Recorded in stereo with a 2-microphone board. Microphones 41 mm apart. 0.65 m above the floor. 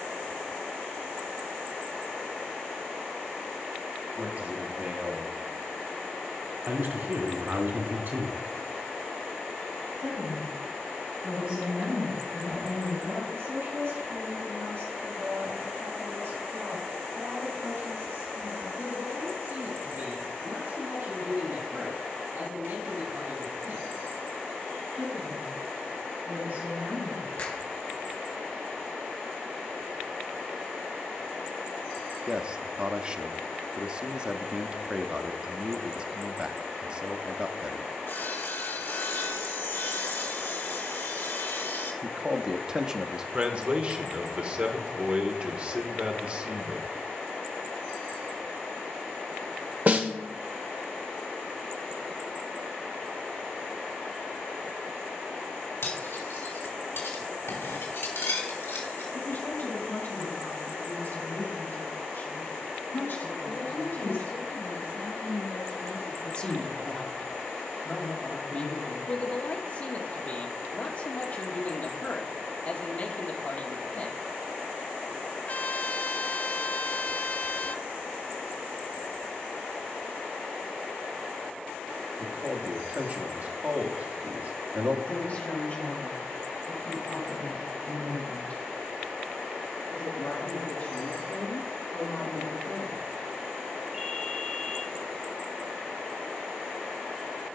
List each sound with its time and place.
4.2 s a man speaking: 40° right (ahead or behind), 1.3 m
6.7 s a man speaking: 55° right (ahead or behind), 2 m
10.0 s a woman speaking: 35° right (ahead or behind), 5.5 m
13.3 s a woman speaking: 80° right, 5 m
18.8 s a man speaking: 75° right (ahead or behind), 6.5 m
24.9 s a woman speaking: 65° right (ahead or behind), 6 m
27.4 s a finger snap: 40° left (ahead or behind), 3.5 m
32.3 s a man speaking: 25° right (ahead or behind), 0.6 m
38.1 s sawing: 65° left (ahead or behind), 1.8 m
42.0 s a man speaking: 20° right (ahead or behind), 0.7 m
43.3 s a man speaking: 25° right (ahead or behind), 1.4 m
49.9 s a snare drum: 35° right (ahead or behind), 1.1 m
55.8 s cutlery clinking: 80° left, 2.5 m
59.1 s a woman speaking: 60° left (ahead or behind), 5.5 m
63.5 s a woman speaking: 50° left (ahead or behind), 1.6 m
66.2 s a man speaking: 30° left (ahead or behind), 1.7 m
69.1 s a man speaking: 40° left (ahead or behind), 1.5 m
75.5 s a trumpet: 40° left (ahead or behind), 0.5 m
82.2 s a man speaking: 40° right (ahead or behind), 1.6 m
85.1 s a woman speaking: 40° left (ahead or behind), 4 m
89.9 s a woman speaking: 60° left (ahead or behind), 5 m
93.9 s a ringtone: 10° right (ahead or behind), 3.5 m